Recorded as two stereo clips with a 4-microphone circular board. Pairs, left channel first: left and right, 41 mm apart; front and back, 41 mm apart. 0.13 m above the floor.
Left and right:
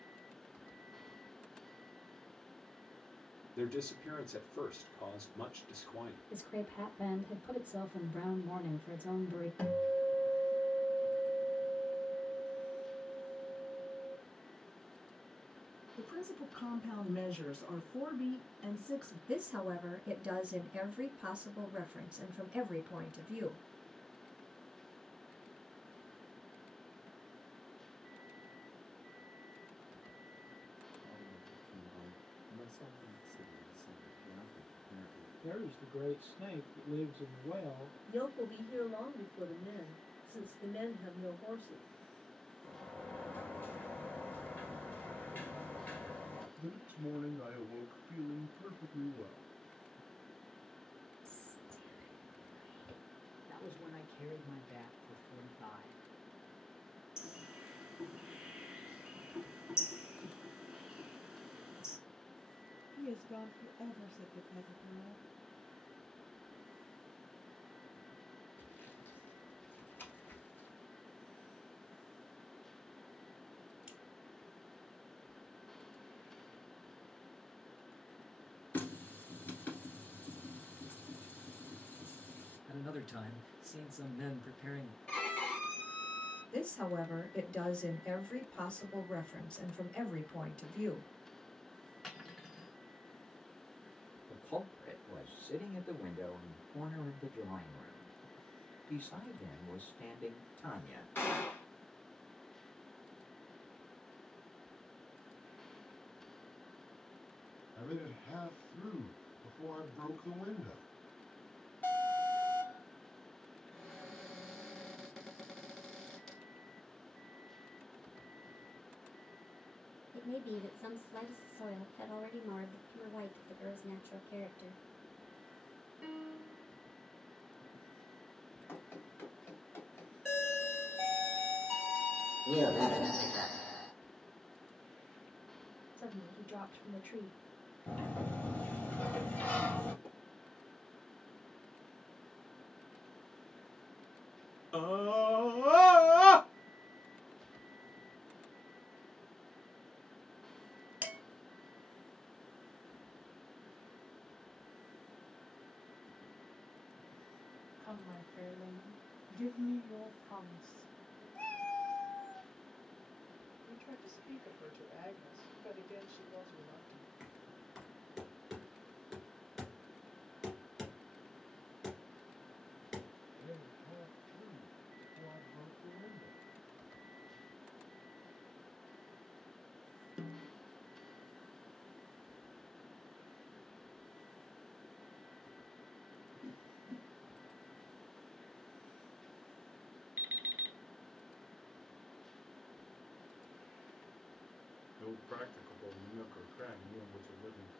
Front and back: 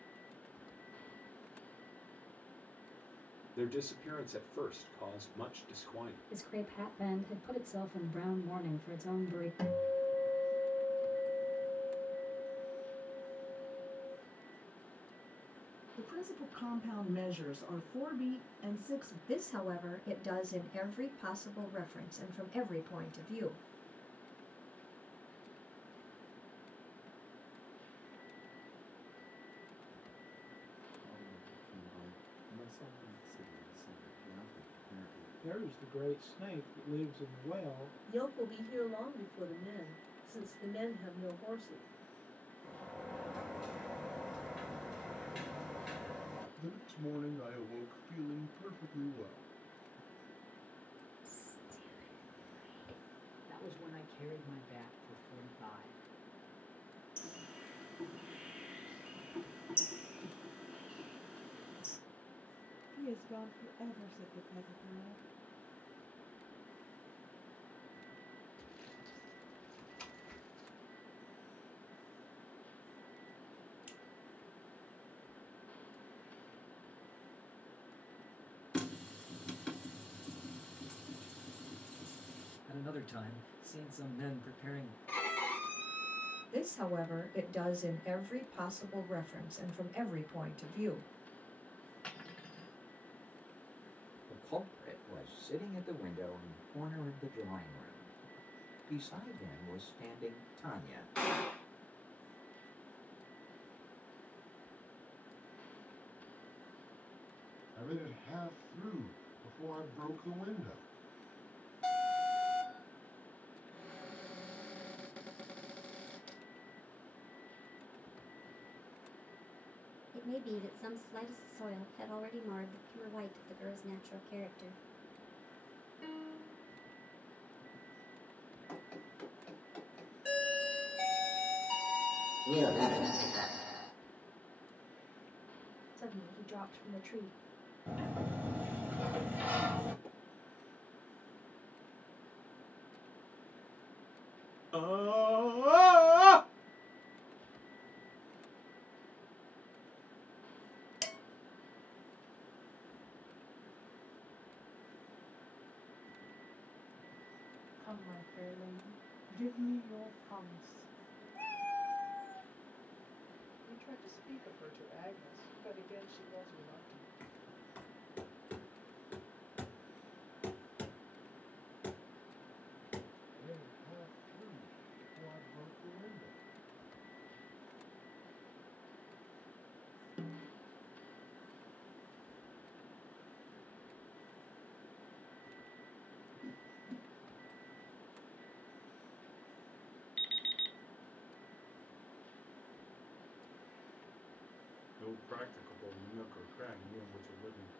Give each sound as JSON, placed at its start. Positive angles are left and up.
{"t": 3.6, "sound": "a man speaking", "azimuth_deg": 25, "distance_m": 2.5}
{"t": 6.3, "sound": "a woman speaking", "azimuth_deg": 60, "distance_m": 2.5}
{"t": 9.6, "sound": "a guitar", "azimuth_deg": 60, "distance_m": 1.7}
{"t": 16.0, "sound": "a woman speaking", "azimuth_deg": 170, "distance_m": 1.3}
{"t": 19.3, "sound": "a woman speaking", "azimuth_deg": -35, "distance_m": 1.1}
{"t": 31.0, "sound": "a man speaking", "azimuth_deg": 165, "distance_m": 1.1}
{"t": 35.4, "sound": "a man speaking", "azimuth_deg": 65, "distance_m": 2.0}
{"t": 38.1, "sound": "a woman speaking", "azimuth_deg": 85, "distance_m": 1.7}
{"t": 42.6, "sound": "a sliding door", "azimuth_deg": 95, "distance_m": 1.7}
{"t": 46.6, "sound": "a man speaking", "azimuth_deg": -110, "distance_m": 1.2}
{"t": 51.2, "sound": "whispering", "azimuth_deg": 155, "distance_m": 1.9}
{"t": 53.5, "sound": "a man speaking", "azimuth_deg": 45, "distance_m": 1.5}
{"t": 57.2, "sound": "a bird", "azimuth_deg": -145, "distance_m": 0.7}
{"t": 63.0, "sound": "a woman speaking", "azimuth_deg": 25, "distance_m": 2.5}
{"t": 68.6, "sound": "sawing", "azimuth_deg": 65, "distance_m": 1.1}
{"t": 73.9, "sound": "scissors", "azimuth_deg": -145, "distance_m": 0.9}
{"t": 78.7, "sound": "a running tap", "azimuth_deg": 75, "distance_m": 1.2}
{"t": 82.7, "sound": "a man speaking", "azimuth_deg": 10, "distance_m": 1.9}
{"t": 85.1, "sound": "a violin", "azimuth_deg": 40, "distance_m": 2.5}
{"t": 86.5, "sound": "a woman speaking", "azimuth_deg": 145, "distance_m": 1.5}
{"t": 92.0, "sound": "cutlery clinking", "azimuth_deg": 15, "distance_m": 0.7}
{"t": 94.3, "sound": "a man speaking", "azimuth_deg": 65, "distance_m": 1.8}
{"t": 101.2, "sound": "a gunshot", "azimuth_deg": 70, "distance_m": 2.0}
{"t": 107.8, "sound": "a man speaking", "azimuth_deg": 150, "distance_m": 2.0}
{"t": 111.8, "sound": "an alarm", "azimuth_deg": 60, "distance_m": 1.2}
{"t": 113.7, "sound": "a cupboard door", "azimuth_deg": 25, "distance_m": 1.1}
{"t": 120.1, "sound": "a woman speaking", "azimuth_deg": 85, "distance_m": 1.9}
{"t": 126.0, "sound": "a piano", "azimuth_deg": -60, "distance_m": 0.8}
{"t": 128.7, "sound": "running footsteps", "azimuth_deg": 55, "distance_m": 1.5}
{"t": 130.2, "sound": "a doorbell", "azimuth_deg": 160, "distance_m": 1.5}
{"t": 136.0, "sound": "a woman speaking", "azimuth_deg": 65, "distance_m": 2.5}
{"t": 137.9, "sound": "a sliding door", "azimuth_deg": 135, "distance_m": 1.2}
{"t": 140.0, "sound": "a splash", "azimuth_deg": 60, "distance_m": 2.0}
{"t": 144.7, "sound": "a scream", "azimuth_deg": 145, "distance_m": 1.3}
{"t": 151.0, "sound": "dishes clattering", "azimuth_deg": -95, "distance_m": 1.0}
{"t": 157.8, "sound": "a woman speaking", "azimuth_deg": 165, "distance_m": 1.3}
{"t": 161.3, "sound": "a cat meowing", "azimuth_deg": 30, "distance_m": 0.8}
{"t": 163.7, "sound": "a woman speaking", "azimuth_deg": 35, "distance_m": 2.5}
{"t": 167.2, "sound": "knocking", "azimuth_deg": 10, "distance_m": 1.8}
{"t": 173.3, "sound": "a man speaking", "azimuth_deg": 75, "distance_m": 2.0}
{"t": 180.2, "sound": "a snare drum", "azimuth_deg": -165, "distance_m": 0.6}
{"t": 186.4, "sound": "a whoosh", "azimuth_deg": -145, "distance_m": 0.8}
{"t": 190.2, "sound": "an alarm clock", "azimuth_deg": -70, "distance_m": 0.7}
{"t": 195.0, "sound": "a man speaking", "azimuth_deg": 55, "distance_m": 1.3}